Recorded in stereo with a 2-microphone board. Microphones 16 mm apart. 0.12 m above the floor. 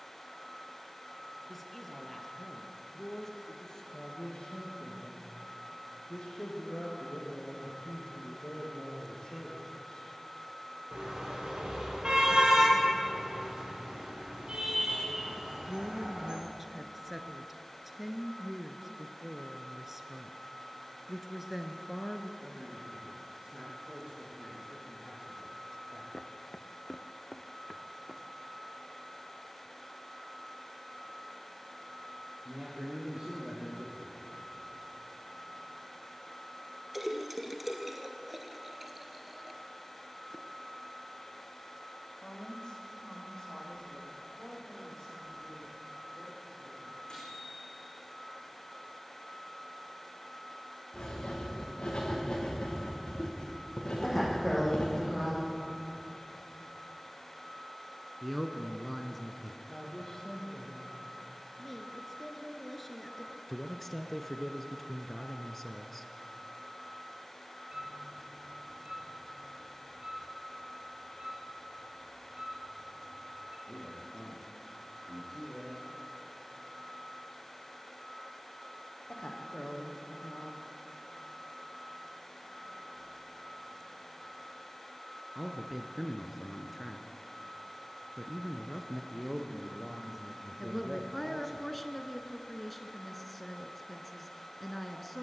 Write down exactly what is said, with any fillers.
This is our last home. Yours is a Salvation Center. Christians do not deliver what the peace is available at a church. Paul and March had settled ten years before on this spot, which was then far before. Not close to here, fifty miles. In the afternoon, soon I think. Romans comes obviously four point seven The opening lies in the Salvation Center. Me, it's been a revelation of the... To what extent they forgive is between God and themselves. Hey, that's funny. Do you see that? I got curly across. All the big criminals are on the track. But even the roughneck the opening lies in the... It will require a portion of the appropriation for necessary expenses, and I am so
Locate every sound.
1.5 s a man speaking: 5° left (ahead or behind), 2.5 m; by 3.8 s 35° left (ahead or behind), 3.5 m
3.9 s a man speaking: 75° left (ahead or behind), 4.5 m
10.9 s a car horn: 80° right, 6.5 m
15.7 s a woman speaking: 15° right (ahead or behind), 1.4 m
22.4 s a man speaking: 55° right (ahead or behind), 4.5 m
26.1 s footsteps: 65° left (ahead or behind), 1.0 m; by 28.2 s 20° right (ahead or behind), 1.5 m
32.5 s a man speaking: 55° right (ahead or behind), 5 m
36.9 s a splash: 10° right (ahead or behind), 1.6 m
42.2 s a woman speaking: 50° left (ahead or behind), 6 m
44.2 s a woman speaking: 5° left (ahead or behind), 9 m
47.1 s a microwave: 60° left (ahead or behind), 8 m
50.9 s writing: 75° left (ahead or behind), 6 m
54.0 s a woman speaking: 5° left (ahead or behind), 8 m
58.2 s a man speaking: centre (ahead or behind), 1.4 m
59.7 s a man speaking: 30° left (ahead or behind), 5 m
61.6 s a woman speaking: 10° left (ahead or behind), 1.8 m
63.5 s a man speaking: 5° left (ahead or behind), 1.3 m
67.7 s a camera shutter: 50° right (ahead or behind), 3 m
73.7 s a man speaking: 25° left (ahead or behind), 4 m
79.1 s a woman speaking: 70° left (ahead or behind), 5 m
85.3 s a man speaking: 10° right (ahead or behind), 1.4 m
89.1 s a man speaking: 5° left (ahead or behind), 2.5 m
90.6 s a woman speaking: 5° left (ahead or behind), 1.2 m